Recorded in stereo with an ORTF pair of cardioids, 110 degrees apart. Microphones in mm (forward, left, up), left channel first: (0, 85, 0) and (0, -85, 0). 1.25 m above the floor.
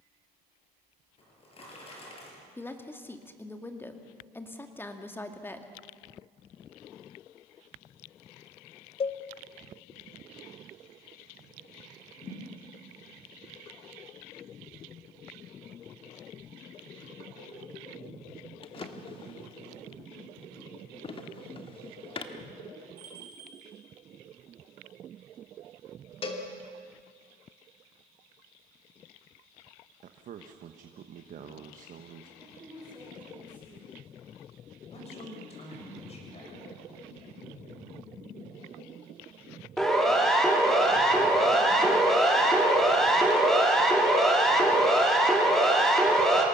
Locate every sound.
1.2 s a drawer: 35° left, 7 m
2.6 s a woman speaking: 15° left, 2.0 m
9.0 s a cowbell: 35° left, 0.8 m
12.2 s a thud: 50° left, 7.5 m
18.6 s a drawer: 35° left, 1.6 m
23.0 s a bell: 60° right, 3.5 m
26.2 s a cowbell: 35° left, 3 m
30.0 s a man speaking: 50° right, 1.3 m
32.4 s a woman speaking: 25° right, 5 m
34.9 s a man speaking: 40° left, 7.5 m
39.8 s a siren: straight ahead, 4 m